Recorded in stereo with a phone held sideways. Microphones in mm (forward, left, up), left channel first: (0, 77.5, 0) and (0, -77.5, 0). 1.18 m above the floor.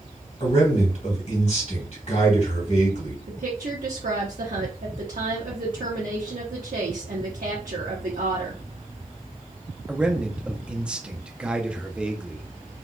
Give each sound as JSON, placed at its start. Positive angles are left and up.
{"t": 0.4, "sound": "a man speaking", "side_deg": 50, "distance_m": 2.5}
{"t": 3.3, "sound": "a woman speaking", "side_deg": -70, "distance_m": 0.9}
{"t": 9.9, "sound": "a man speaking", "side_deg": -5, "distance_m": 0.7}